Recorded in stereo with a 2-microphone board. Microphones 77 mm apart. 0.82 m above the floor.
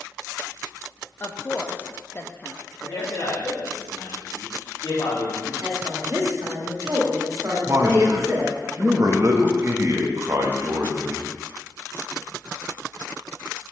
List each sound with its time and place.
1.2 s a woman speaking: 25° left (ahead or behind), 0.6 m
2.8 s a man speaking: 65° left (ahead or behind), 3 m
5.6 s a woman speaking: 45° right (ahead or behind), 1.9 m
7.7 s a man speaking: 40° right (ahead or behind), 1.1 m